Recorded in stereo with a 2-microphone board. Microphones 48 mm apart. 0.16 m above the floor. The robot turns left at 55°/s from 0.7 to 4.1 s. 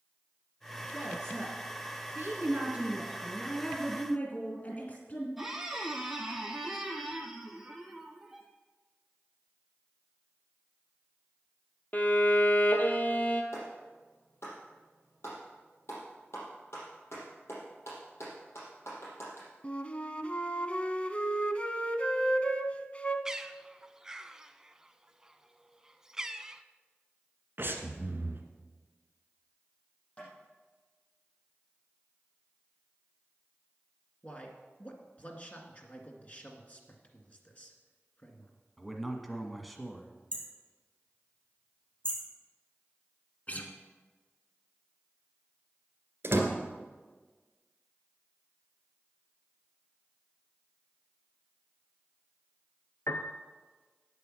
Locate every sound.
0.9 s a woman speaking: 45° right, 3.5 m; by 5.3 s 140° left, 3.5 m
5.4 s a squeak: 5° right (ahead or behind), 1.2 m
11.9 s a violin: 35° left (ahead or behind), 1.4 m
13.5 s a clap: 65° left (ahead or behind), 5.5 m
19.6 s a flute: 25° left (ahead or behind), 0.7 m
23.2 s a bird: 15° right (ahead or behind), 0.5 m
27.6 s breathing: 50° right (ahead or behind), 1.3 m
30.2 s tapping: 25° left (ahead or behind), 6 m
34.2 s a man speaking: 35° left (ahead or behind), 1.8 m
38.8 s a man speaking: centre (ahead or behind), 1.4 m
40.3 s hammering: 20° left (ahead or behind), 2.5 m
43.5 s a guitar: 35° left (ahead or behind), 1.2 m
46.2 s a door slam: 55° right (ahead or behind), 2 m
53.1 s a piano: 65° left (ahead or behind), 0.8 m